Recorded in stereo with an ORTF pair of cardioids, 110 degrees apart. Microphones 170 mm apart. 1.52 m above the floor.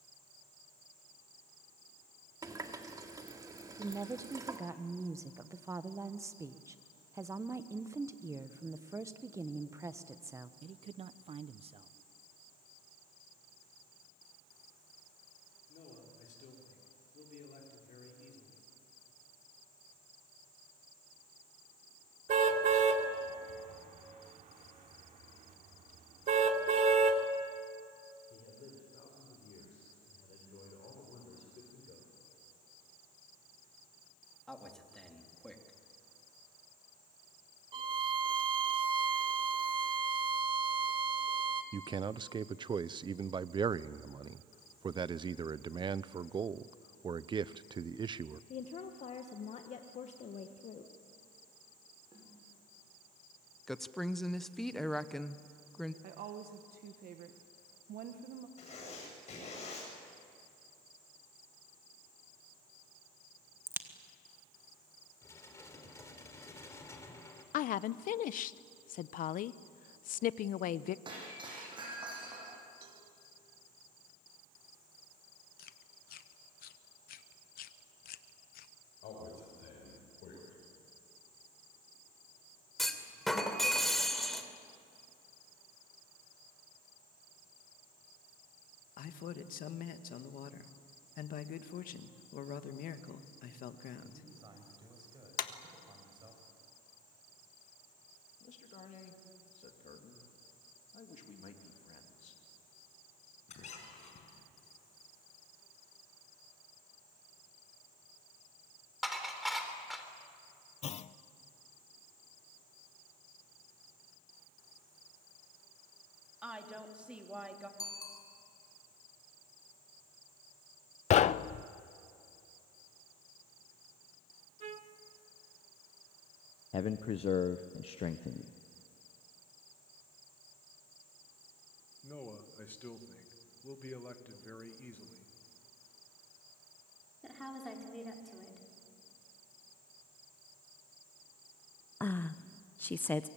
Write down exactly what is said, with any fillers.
The never-to-be-forgotten music of the fatherland's speech has on my infant ear from the first beginning impressed itself. Yet he could not find himself. Noah, I still think, will be elected very easily. He had lived thousands of years and had enjoyed all the wonders he could think of. Out with it then, quick. You cannot escape a choice even by burying the money, for that is either a demand for gold or a gift to the issuer. The internal fires have not yet forced their way through. Got springs in his feet, I reckon. Grin. I always have two favorites. One for the... Mo- I haven't finished, said Polly, snipping away Vic... I floated some minutes on the water, and by good fortune, or rather miracle, I felt ground. Designed to do us good, upon himself. Mister Darnay, said Curtin, I wish we might be friends. I don't see why God... Heaven preserve and strengthen you. Noah, I still think, will be elected very easily. But how was I to lead up to it? Ah, she said.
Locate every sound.
2.4 s a running tap: 20° right, 2 m
3.8 s a woman speaking: 20° right, 1.2 m
10.6 s a man speaking: 40° right, 0.8 m
15.7 s a man speaking: 55° left, 4.5 m
22.3 s a car horn: 55° right, 2.5 m
28.3 s a man speaking: 50° left, 4.5 m
34.5 s a man speaking: 5° left, 3 m
37.7 s a violin: 30° right, 1.7 m
41.7 s a man speaking: 30° right, 0.7 m
48.5 s a woman speaking: 45° left, 1.4 m
52.1 s a snare drum: 30° right, 6.5 m
53.7 s a woman speaking: straight ahead, 0.8 m
56.0 s a woman speaking: 65° right, 1.3 m
58.6 s writing: 45° left, 9.5 m
63.7 s a crack: 15° right, 1.6 m
65.2 s dishes clattering: 20° left, 3.5 m
67.5 s a woman speaking: 60° left, 0.7 m
71.0 s breaking glass: 30° right, 8 m
72.8 s a cowbell: 70° right, 3.5 m
75.6 s chewing: 65° left, 1.0 m
79.0 s a man speaking: 70° left, 7 m
82.8 s a clunk: straight ahead, 2.5 m
89.0 s a man speaking: 65° left, 1.6 m
94.0 s a man speaking: 30° right, 6 m
95.4 s a clap: 60° left, 1.5 m
98.4 s a man speaking: 50° left, 3 m
103.5 s a squeak: 50° left, 5 m
109.0 s dishes clattering: straight ahead, 3.5 m
110.8 s a clunk: 45° left, 0.7 m
116.4 s a woman speaking: 5° right, 3 m
117.8 s a bicycle bell: 25° left, 5 m
121.1 s knocking: 45° left, 0.6 m
124.6 s a trumpet: 45° right, 1.1 m
126.7 s a man speaking: 40° left, 0.7 m
132.0 s a man speaking: 10° left, 2.0 m
137.2 s a woman speaking: straight ahead, 4.5 m
142.0 s a woman speaking: 15° left, 0.6 m